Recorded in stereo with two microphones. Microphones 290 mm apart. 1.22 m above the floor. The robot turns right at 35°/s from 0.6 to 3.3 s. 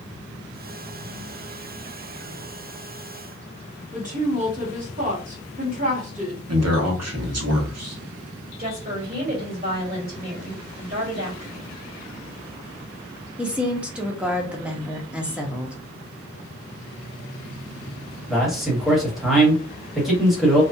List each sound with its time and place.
3.9 s a woman speaking: 25° right (ahead or behind), 1.5 m
6.5 s a man speaking: 60° right (ahead or behind), 0.9 m
8.6 s a woman speaking: 30° right (ahead or behind), 1.8 m
13.4 s a woman speaking: 5° right (ahead or behind), 0.7 m
18.3 s a man speaking: centre (ahead or behind), 1.5 m